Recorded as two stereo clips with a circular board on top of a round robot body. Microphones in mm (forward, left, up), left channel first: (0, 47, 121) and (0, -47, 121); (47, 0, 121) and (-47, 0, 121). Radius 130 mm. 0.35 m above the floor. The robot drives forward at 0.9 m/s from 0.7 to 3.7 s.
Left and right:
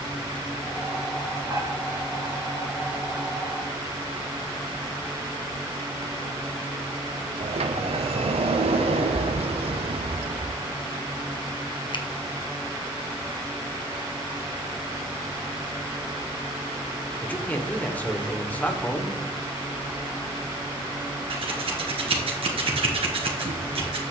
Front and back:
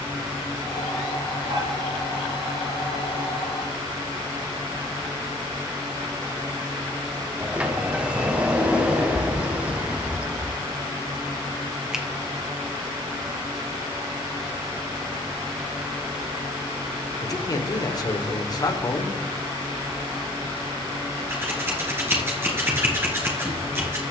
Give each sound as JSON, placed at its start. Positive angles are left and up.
{"t": 1.5, "sound": "dishes clattering", "azimuth_deg": -145, "distance_m": 3.5}
{"t": 7.4, "sound": "a sliding door", "azimuth_deg": -100, "distance_m": 0.9}
{"t": 11.9, "sound": "a finger snap", "azimuth_deg": 100, "distance_m": 1.7}
{"t": 17.2, "sound": "a man speaking", "azimuth_deg": 25, "distance_m": 1.8}
{"t": 21.3, "sound": "scissors", "azimuth_deg": -110, "distance_m": 2.5}